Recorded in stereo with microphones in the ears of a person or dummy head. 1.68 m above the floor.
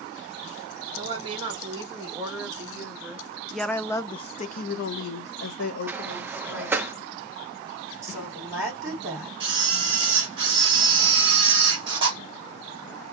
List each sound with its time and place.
1.0 s a woman speaking: 30° right (ahead or behind), 2.5 m; by 6.8 s 65° left (ahead or behind), 1.6 m
5.9 s a sliding door: 15° right (ahead or behind), 0.5 m
8.0 s a woman speaking: 15° right (ahead or behind), 3.5 m
9.4 s a camera shutter: 30° right (ahead or behind), 2.5 m